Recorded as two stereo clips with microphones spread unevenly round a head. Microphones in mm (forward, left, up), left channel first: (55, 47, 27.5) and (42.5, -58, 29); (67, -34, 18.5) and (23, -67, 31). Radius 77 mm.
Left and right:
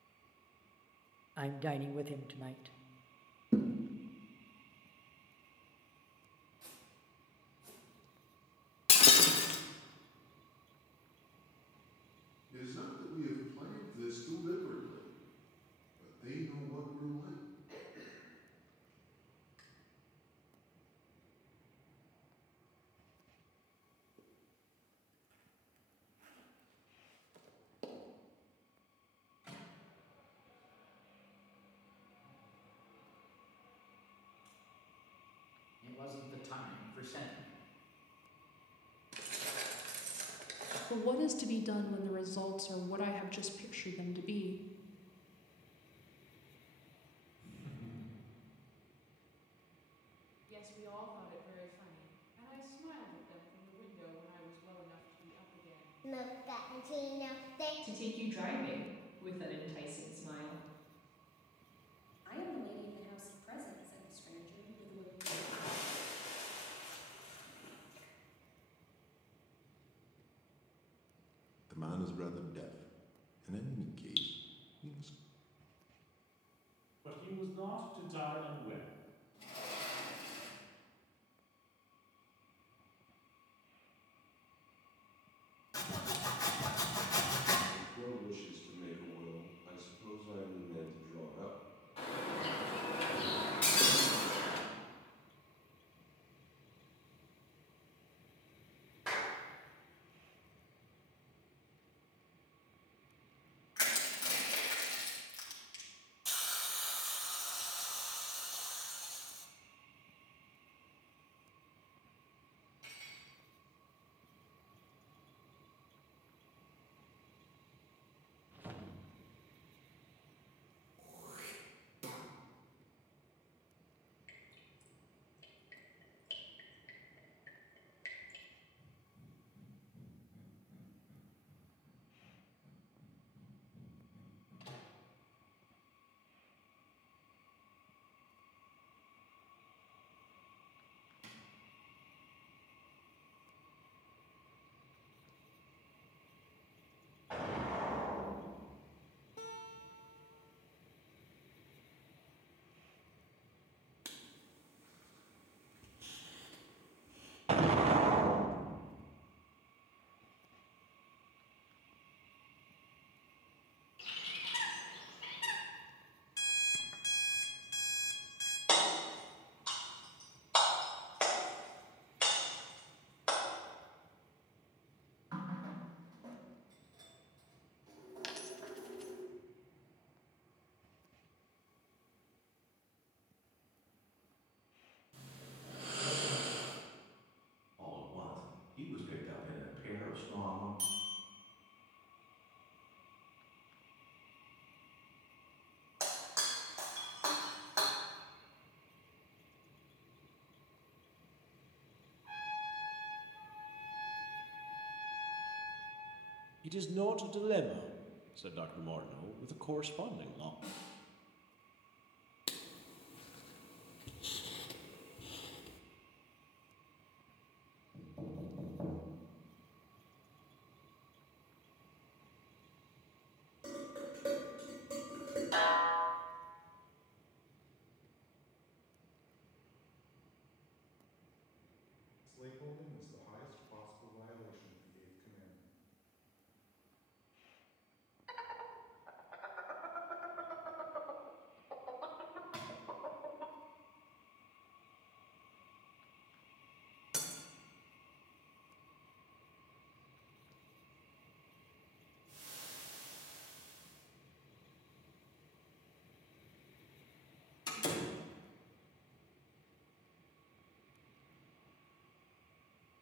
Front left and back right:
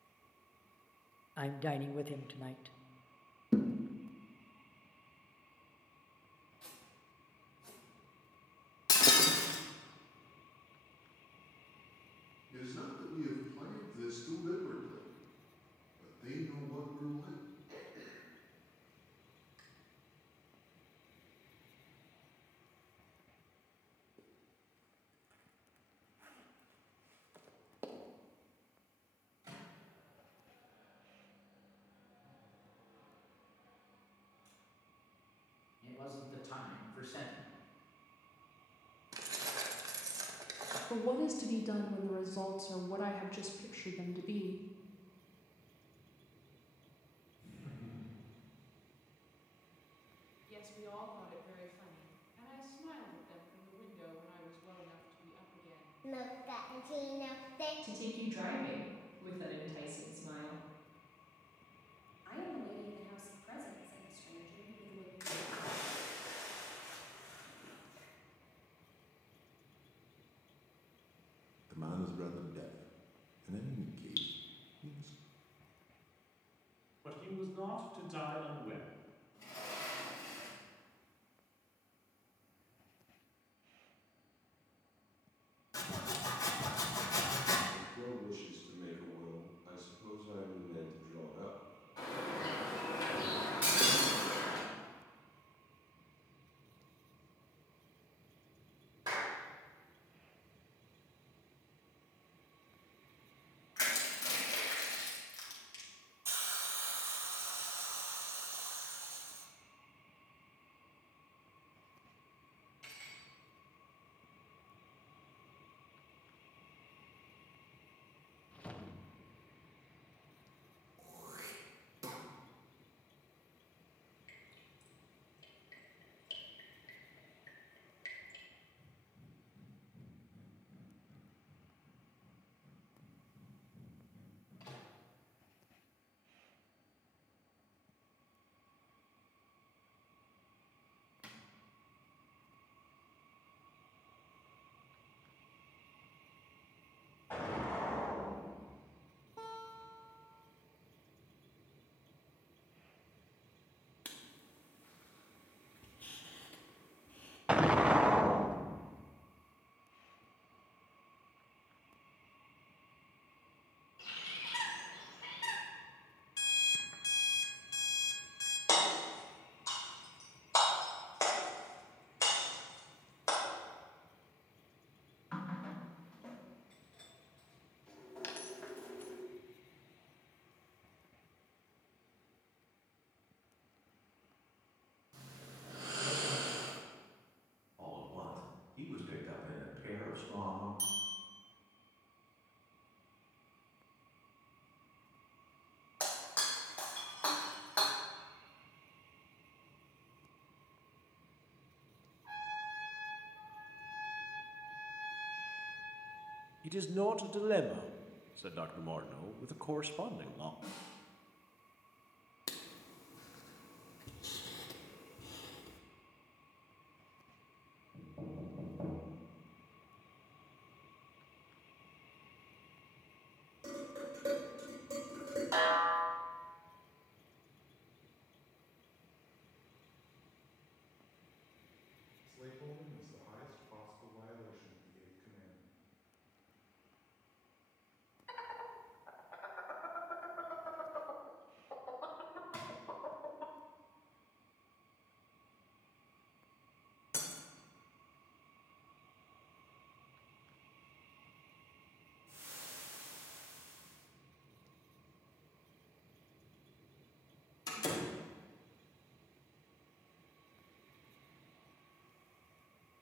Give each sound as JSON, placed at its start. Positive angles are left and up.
{"t": 1.4, "sound": "a man speaking", "azimuth_deg": -20, "distance_m": 0.5}
{"t": 3.5, "sound": "a thud", "azimuth_deg": -115, "distance_m": 0.5}
{"t": 6.6, "sound": "footsteps", "azimuth_deg": -45, "distance_m": 3.0}
{"t": 8.9, "sound": "breaking glass", "azimuth_deg": 60, "distance_m": 0.6}
{"t": 12.5, "sound": "a man speaking", "azimuth_deg": -35, "distance_m": 2.5}
{"t": 17.7, "sound": "throat clearing", "azimuth_deg": -175, "distance_m": 1.2}
{"t": 24.2, "sound": "a zipper", "azimuth_deg": -95, "distance_m": 0.9}
{"t": 29.4, "sound": "a microwave", "azimuth_deg": -170, "distance_m": 2.5}
{"t": 35.8, "sound": "a man speaking", "azimuth_deg": 25, "distance_m": 3.0}
{"t": 39.1, "sound": "keys jangling", "azimuth_deg": -135, "distance_m": 0.7}
{"t": 40.9, "sound": "a woman speaking", "azimuth_deg": 90, "distance_m": 0.7}
{"t": 47.4, "sound": "laughter", "azimuth_deg": 70, "distance_m": 2.0}
{"t": 50.5, "sound": "a woman speaking", "azimuth_deg": -35, "distance_m": 3.0}
{"t": 56.0, "sound": "singing", "azimuth_deg": 90, "distance_m": 0.7}
{"t": 57.8, "sound": "a woman speaking", "azimuth_deg": -175, "distance_m": 2.5}
{"t": 62.2, "sound": "a woman speaking", "azimuth_deg": 40, "distance_m": 3.0}
{"t": 65.2, "sound": "a splash", "azimuth_deg": 70, "distance_m": 1.9}
{"t": 71.7, "sound": "a man speaking", "azimuth_deg": 170, "distance_m": 0.6}
{"t": 74.2, "sound": "dripping", "azimuth_deg": 50, "distance_m": 0.7}
{"t": 77.0, "sound": "a man speaking", "azimuth_deg": -65, "distance_m": 3.5}
{"t": 79.3, "sound": "a sliding door", "azimuth_deg": 45, "distance_m": 2.5}
{"t": 85.7, "sound": "sawing", "azimuth_deg": 25, "distance_m": 1.2}
{"t": 87.7, "sound": "a man speaking", "azimuth_deg": -165, "distance_m": 2.5}
{"t": 92.0, "sound": "a bird", "azimuth_deg": 50, "distance_m": 1.4}
{"t": 93.6, "sound": "breaking glass", "azimuth_deg": 160, "distance_m": 1.2}
{"t": 99.1, "sound": "a clap", "azimuth_deg": 175, "distance_m": 2.0}
{"t": 103.8, "sound": "crushing", "azimuth_deg": 30, "distance_m": 2.0}
{"t": 106.2, "sound": "a hiss", "azimuth_deg": 175, "distance_m": 0.6}
{"t": 112.8, "sound": "cutlery clinking", "azimuth_deg": -45, "distance_m": 4.0}
{"t": 118.5, "sound": "a whoosh", "azimuth_deg": -25, "distance_m": 0.6}
{"t": 121.0, "sound": "throat clearing", "azimuth_deg": -125, "distance_m": 1.3}
{"t": 124.3, "sound": "dripping", "azimuth_deg": 20, "distance_m": 1.3}
{"t": 128.7, "sound": "breathing", "azimuth_deg": -20, "distance_m": 3.5}
{"t": 134.6, "sound": "a microwave", "azimuth_deg": 55, "distance_m": 3.0}
{"t": 141.2, "sound": "a drawer", "azimuth_deg": -80, "distance_m": 1.4}
{"t": 147.3, "sound": "an explosion", "azimuth_deg": -20, "distance_m": 4.0}
{"t": 149.4, "sound": "a guitar", "azimuth_deg": 110, "distance_m": 0.9}
{"t": 154.1, "sound": "writing", "azimuth_deg": -30, "distance_m": 1.3}
{"t": 157.5, "sound": "an explosion", "azimuth_deg": -70, "distance_m": 0.7}
{"t": 164.0, "sound": "a bird", "azimuth_deg": 75, "distance_m": 1.1}
{"t": 166.4, "sound": "an alarm clock", "azimuth_deg": 25, "distance_m": 0.7}
{"t": 168.7, "sound": "hammering", "azimuth_deg": 5, "distance_m": 2.0}
{"t": 175.3, "sound": "a running tap", "azimuth_deg": -40, "distance_m": 1.0}
{"t": 178.2, "sound": "a dropped coin", "azimuth_deg": 0, "distance_m": 0.5}
{"t": 185.1, "sound": "snoring", "azimuth_deg": -145, "distance_m": 1.2}
{"t": 187.8, "sound": "a man speaking", "azimuth_deg": -115, "distance_m": 4.0}
{"t": 190.8, "sound": "a bell", "azimuth_deg": -125, "distance_m": 4.0}
{"t": 196.0, "sound": "breaking glass", "azimuth_deg": -35, "distance_m": 3.0}
{"t": 202.2, "sound": "a trumpet", "azimuth_deg": -145, "distance_m": 2.5}
{"t": 206.6, "sound": "a man speaking", "azimuth_deg": -85, "distance_m": 0.6}
{"t": 210.6, "sound": "a snare drum", "azimuth_deg": 50, "distance_m": 2.5}
{"t": 212.5, "sound": "writing", "azimuth_deg": 45, "distance_m": 0.6}
{"t": 217.9, "sound": "knocking", "azimuth_deg": -170, "distance_m": 2.5}
{"t": 223.6, "sound": "dishes clattering", "azimuth_deg": -160, "distance_m": 3.5}
{"t": 225.5, "sound": "a snare drum", "azimuth_deg": -115, "distance_m": 2.0}
{"t": 232.3, "sound": "a man speaking", "azimuth_deg": 135, "distance_m": 1.3}
{"t": 238.3, "sound": "laughter", "azimuth_deg": -20, "distance_m": 1.9}
{"t": 242.5, "sound": "a drawer", "azimuth_deg": -15, "distance_m": 3.0}
{"t": 247.1, "sound": "breaking glass", "azimuth_deg": -10, "distance_m": 1.4}
{"t": 252.3, "sound": "frying", "azimuth_deg": -100, "distance_m": 2.5}
{"t": 257.7, "sound": "a door slam", "azimuth_deg": 35, "distance_m": 1.4}